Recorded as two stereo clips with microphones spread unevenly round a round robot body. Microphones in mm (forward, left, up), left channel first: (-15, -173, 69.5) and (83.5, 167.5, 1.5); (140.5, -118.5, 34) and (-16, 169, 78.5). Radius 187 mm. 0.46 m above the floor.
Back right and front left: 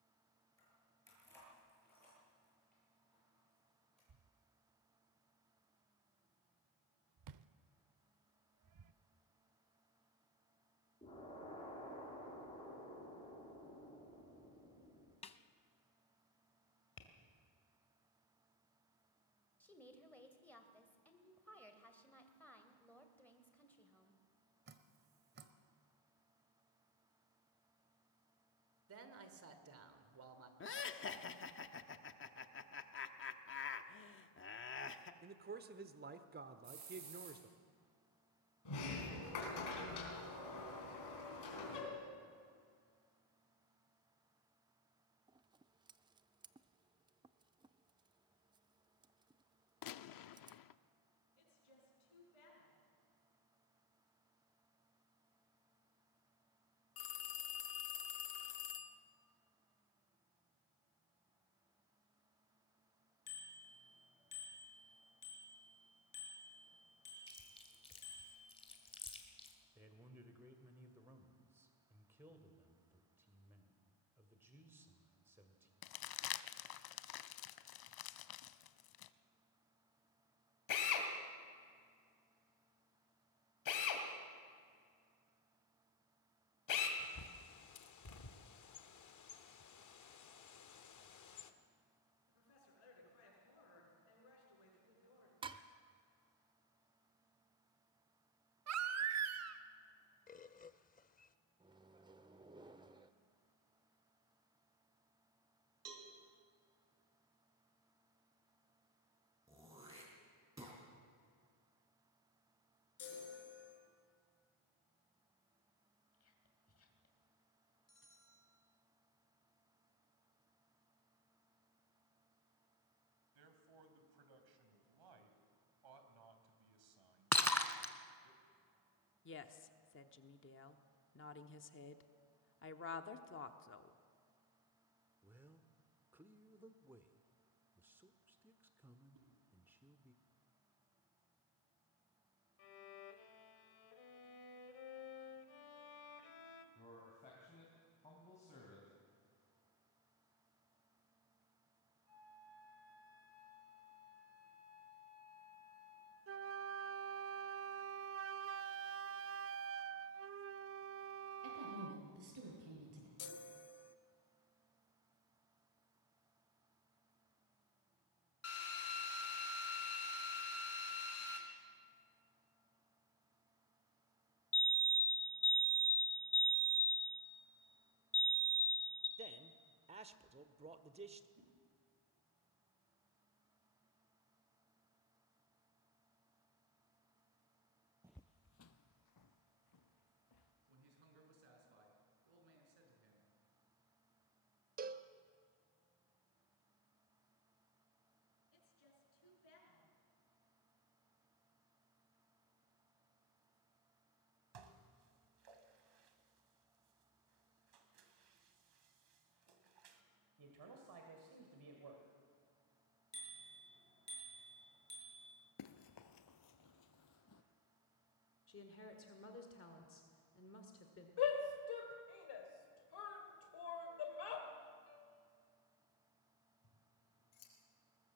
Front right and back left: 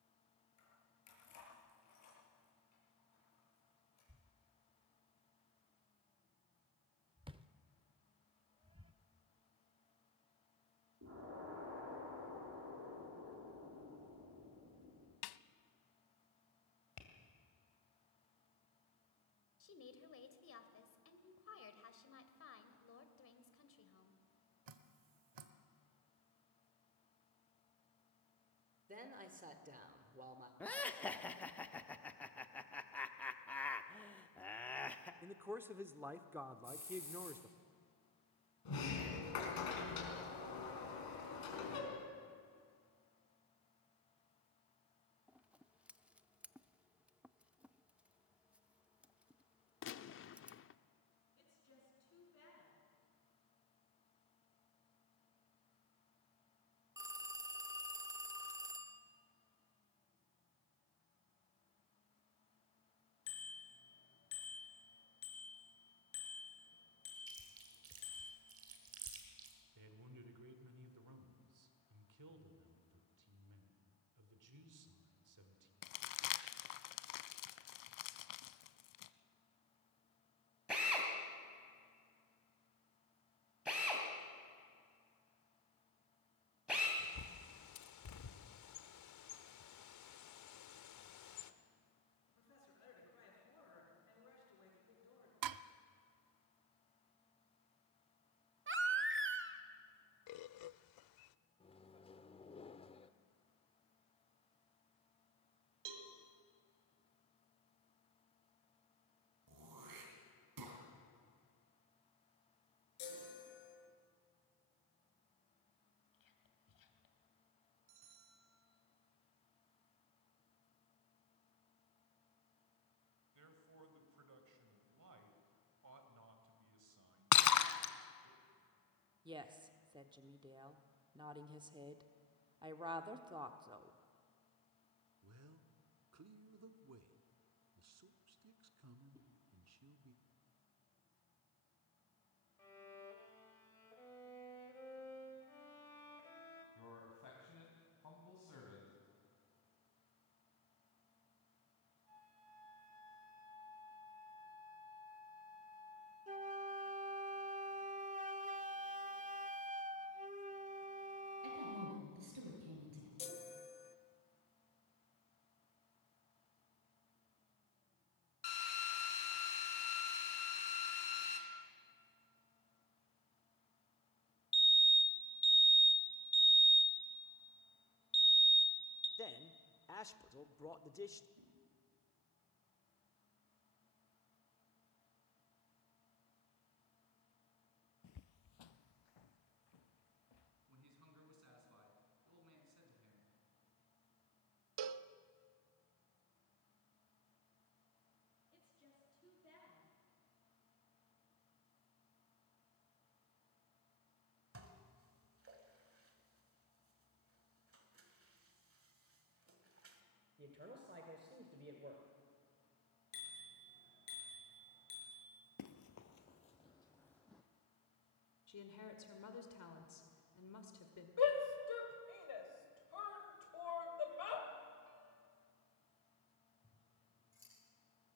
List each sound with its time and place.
0.6 s keys jangling: 25° right, 7 m; by 4.0 s 20° right, 11.5 m
4.1 s a thud: 40° left, 0.7 m
11.0 s an explosion: 175° left, 5 m
15.2 s a snare drum: 35° right, 0.6 m
17.0 s tapping: 65° right, 2.5 m
19.6 s a woman speaking: 15° right, 2 m
24.7 s dripping: 135° left, 1.0 m
28.9 s a man speaking: 50° left, 2 m
30.6 s laughter: 110° right, 1.1 m
35.2 s a man speaking: 30° left, 1.0 m
36.6 s a hiss: 35° left, 6 m
38.6 s a sliding door: 85° right, 4.5 m
45.3 s scissors: 20° left, 0.5 m
49.8 s a gunshot: 80° right, 0.6 m
51.4 s a woman speaking: 120° right, 7 m
57.0 s a phone ringing: 155° right, 0.9 m
63.3 s a bicycle bell: 35° right, 5 m
67.3 s chewing: 175° left, 2 m
69.8 s a man speaking: 150° left, 2 m
75.8 s crumpling: 85° right, 0.7 m
80.7 s a drill: 150° right, 2.5 m
87.0 s a bird: 60° right, 1.3 m
92.3 s a man speaking: 110° right, 8 m
95.4 s dishes clattering: 140° left, 0.6 m
98.7 s a baby crying: 65° left, 1.2 m
100.3 s a bird: 35° right, 0.6 m
101.6 s a microwave: 5° left, 0.9 m
105.8 s a cowbell: 120° left, 2.5 m
109.5 s throat clearing: 155° left, 3.5 m
113.0 s a chime: 50° right, 5 m
116.1 s whispering: 50° right, 3 m
117.9 s a bell: 165° left, 3 m
123.3 s a man speaking: 85° left, 3 m
127.3 s breaking glass: 20° right, 1.4 m
129.2 s a woman speaking: 160° right, 1.0 m
135.2 s a man speaking: 140° left, 1.0 m
139.1 s a whoosh: 35° left, 5 m
142.6 s a violin: 140° right, 1.4 m
146.8 s a man speaking: 30° right, 3.5 m
152.1 s a flute: 140° left, 5 m
156.3 s a flute: 45° left, 0.6 m
161.4 s a woman speaking: 105° left, 8 m
163.2 s a chime: 85° right, 1.0 m
168.4 s a drill: 50° right, 3.5 m
174.5 s a fire alarm: 10° right, 2.5 m
179.2 s a man speaking: 10° left, 1.2 m
181.4 s a whoosh: 115° left, 6.5 m
188.0 s footsteps: 15° right, 0.5 m; by 190.5 s 80° right, 3 m
190.7 s a man speaking: 75° left, 5 m
194.8 s a cowbell: 140° left, 0.6 m
198.5 s a woman speaking: 140° right, 5.5 m
204.5 s dishes clattering: 65° left, 2 m
210.4 s a man speaking: 55° left, 2 m
213.1 s a bicycle bell: 35° right, 6 m
215.6 s running footsteps: 100° right, 0.7 m; by 217.4 s 155° right, 1.4 m
218.5 s a woman speaking: 50° right, 2 m
221.2 s a shout: 80° right, 2 m
224.9 s a piano: straight behind, 1.6 m
226.6 s scissors: 145° right, 4.5 m